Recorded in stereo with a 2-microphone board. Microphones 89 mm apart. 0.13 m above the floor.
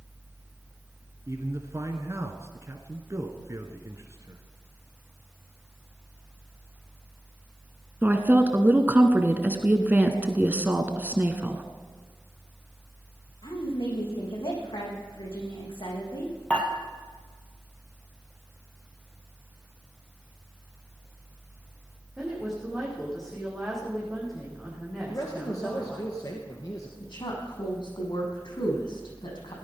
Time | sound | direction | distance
1.3 | a man speaking | 35° right (ahead or behind) | 1.3 m
8.0 | a woman speaking | 20° right (ahead or behind) | 1.1 m
13.4 | a woman speaking | 80° left | 5.5 m
16.5 | dishes clattering | 15° left (ahead or behind) | 2.5 m
22.2 | a woman speaking | centre (ahead or behind) | 6.5 m
25.1 | a man speaking | 45° left (ahead or behind) | 1.8 m
27.0 | a woman speaking | 60° left (ahead or behind) | 5 m